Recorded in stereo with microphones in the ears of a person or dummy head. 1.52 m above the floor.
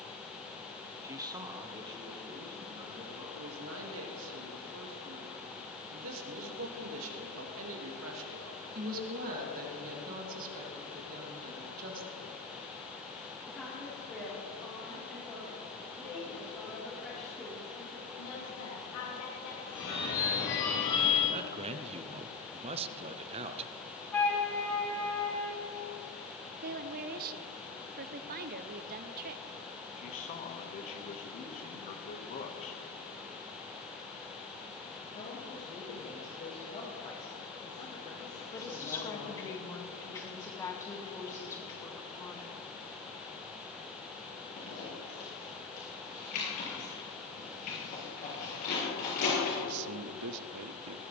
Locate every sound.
1.0 s a man speaking: 20° right (ahead or behind), 0.6 m; by 3.2 s 30° right (ahead or behind), 3.5 m
3.4 s a man speaking: 70° right (ahead or behind), 1.9 m
8.8 s a woman speaking: 45° right (ahead or behind), 2.5 m
13.4 s a woman speaking: 5° left (ahead or behind), 3.5 m
18.2 s a woman speaking: 75° left (ahead or behind), 2.5 m
19.6 s a phone ringing: 55° left (ahead or behind), 5 m
21.3 s a man speaking: 30° right (ahead or behind), 0.6 m
24.1 s a flute: 5° left (ahead or behind), 1.6 m
26.6 s a woman speaking: 45° right (ahead or behind), 0.6 m
30.0 s a man speaking: 35° left (ahead or behind), 1.4 m
35.1 s a man speaking: 35° left (ahead or behind), 2 m
38.5 s a woman speaking: 15° left (ahead or behind), 2.0 m
44.6 s a zipper: 45° left (ahead or behind), 5 m
49.6 s a man speaking: 85° right, 0.6 m